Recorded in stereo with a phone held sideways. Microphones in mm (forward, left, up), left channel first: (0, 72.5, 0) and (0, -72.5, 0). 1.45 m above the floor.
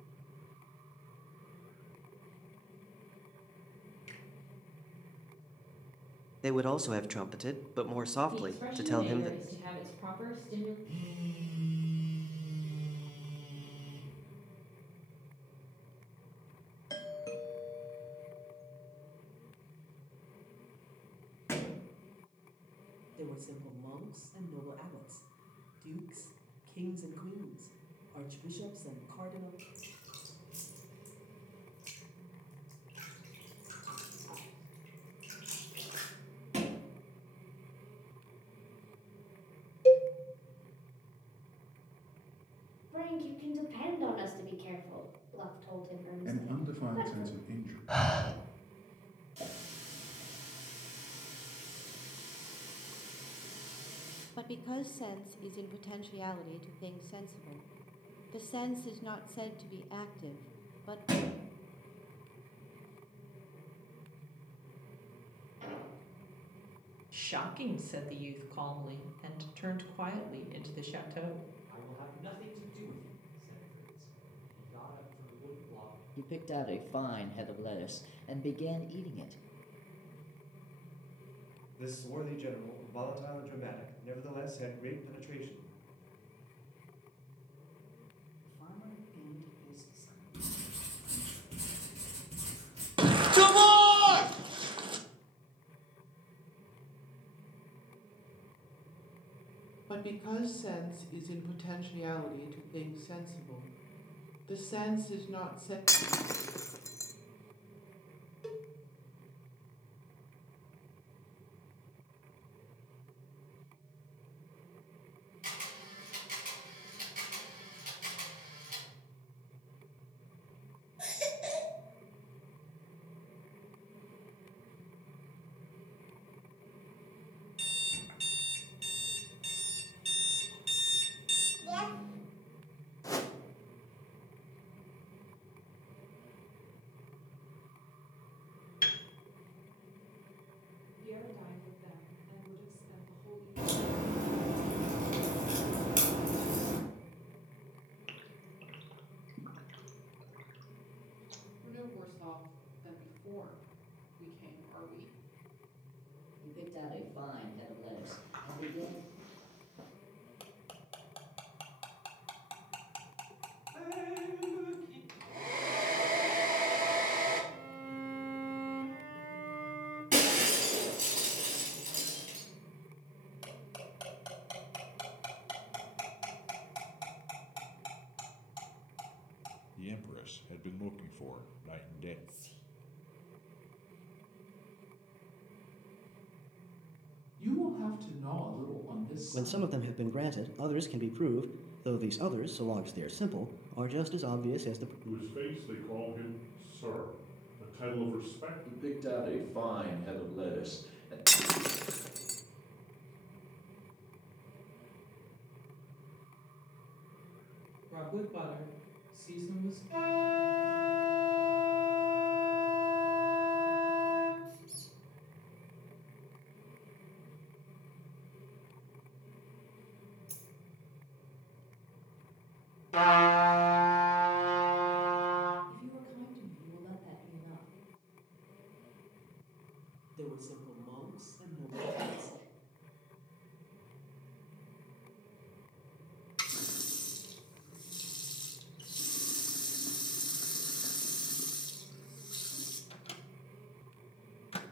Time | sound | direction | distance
4.1 | a finger snap | 45° left (ahead or behind) | 3.5 m
6.4 | a man speaking | 5° right (ahead or behind) | 0.5 m
8.3 | a woman speaking | 45° right (ahead or behind) | 1.7 m
10.8 | a phone buzzing | 75° right (ahead or behind) | 3.5 m
16.9 | a doorbell | 25° left (ahead or behind) | 0.9 m
21.5 | a thud | 20° left (ahead or behind) | 1.1 m
23.2 | a woman speaking | 80° right | 1.7 m
29.6 | dripping | 70° right (ahead or behind) | 3.5 m
36.5 | a thud | 55° right (ahead or behind) | 1.4 m
39.9 | a cowbell | 45° left (ahead or behind) | 1.0 m
42.9 | a woman speaking | 70° right (ahead or behind) | 5 m
46.2 | a man speaking | 80° right | 1.7 m
47.9 | breathing | 5° left (ahead or behind) | 1.1 m
49.4 | a running tap | 50° right (ahead or behind) | 2.5 m
54.4 | a woman speaking | 35° left (ahead or behind) | 0.6 m
61.1 | a thud | 30° right (ahead or behind) | 2.5 m
65.6 | an explosion | 60° right (ahead or behind) | 3.5 m
67.1 | a woman speaking | 80° right | 1.5 m
71.7 | a man speaking | 80° right | 5 m
76.2 | a man speaking | 55° left (ahead or behind) | 0.5 m
81.8 | a man speaking | 60° left (ahead or behind) | 1.7 m
88.4 | a woman speaking | 60° left (ahead or behind) | 2.5 m
90.3 | writing | 50° right (ahead or behind) | 3 m
93.0 | a shout | 35° right (ahead or behind) | 1.0 m
99.9 | a woman speaking | 35° left (ahead or behind) | 1.1 m
105.9 | breaking glass | 20° left (ahead or behind) | 0.5 m
108.4 | a cowbell | centre (ahead or behind) | 0.7 m
115.4 | a camera shutter | 85° right | 5 m
121.0 | a baby crying | 5° right (ahead or behind) | 2 m
127.6 | an alarm clock | 50° right (ahead or behind) | 1.8 m
131.6 | a child speaking | 10° right (ahead or behind) | 2.0 m
133.0 | a whoosh | 25° left (ahead or behind) | 0.9 m
138.8 | a piano | 85° left | 0.9 m
141.0 | a woman speaking | 55° right (ahead or behind) | 5 m
143.6 | a crack | 70° right (ahead or behind) | 4 m
148.1 | a gasp | 55° right (ahead or behind) | 1.0 m
151.6 | a woman speaking | 90° right | 3 m
156.4 | a man speaking | 60° right (ahead or behind) | 5 m
158.0 | footsteps | 50° right (ahead or behind) | 4.5 m
160.4 | cutlery clinking | 40° left (ahead or behind) | 1.1 m
163.7 | dripping | 5° right (ahead or behind) | 2.5 m
165.1 | a hair dryer | 80° right | 1.5 m
167.5 | a violin | 75° right (ahead or behind) | 1.8 m
170.1 | breaking glass | 75° right (ahead or behind) | 3 m
173.4 | cutlery clinking | 35° left (ahead or behind) | 3.5 m
179.8 | a man speaking | 55° left (ahead or behind) | 0.5 m
182.3 | whispering | 70° right (ahead or behind) | 3 m
187.4 | a woman speaking | 60° right (ahead or behind) | 4 m
189.3 | a man speaking | 50° right (ahead or behind) | 0.6 m
195.0 | a man speaking | 40° right (ahead or behind) | 2 m
198.7 | a man speaking | centre (ahead or behind) | 2.5 m
201.3 | breaking glass | centre (ahead or behind) | 0.6 m
207.9 | a woman speaking | 75° right (ahead or behind) | 3.5 m
209.9 | a flute | 80° right | 4.5 m
214.4 | a squeak | 75° right (ahead or behind) | 4 m
220.3 | a dropped coin | 55° right (ahead or behind) | 2.5 m
222.9 | a trumpet | 55° left (ahead or behind) | 1.6 m
225.7 | a woman speaking | 75° right (ahead or behind) | 4 m
230.2 | a woman speaking | 55° right (ahead or behind) | 2.0 m
231.7 | a splash | 25° right (ahead or behind) | 2.5 m
236.4 | a running tap | 30° left (ahead or behind) | 0.9 m
242.9 | a microwave | 45° left (ahead or behind) | 0.6 m